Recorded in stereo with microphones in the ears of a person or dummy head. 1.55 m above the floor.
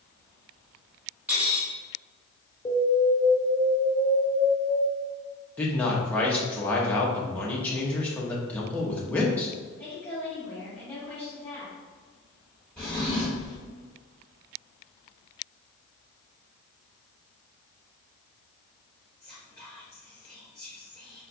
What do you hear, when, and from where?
1.3 s cutlery clinking: 5° right (ahead or behind), 0.8 m
2.6 s an alarm: 25° left (ahead or behind), 0.9 m
5.6 s a man speaking: 10° left (ahead or behind), 0.9 m
9.8 s a woman speaking: 10° left (ahead or behind), 1.4 m
12.8 s a drawer: 5° left (ahead or behind), 1.8 m
19.2 s whispering: 15° left (ahead or behind), 2.0 m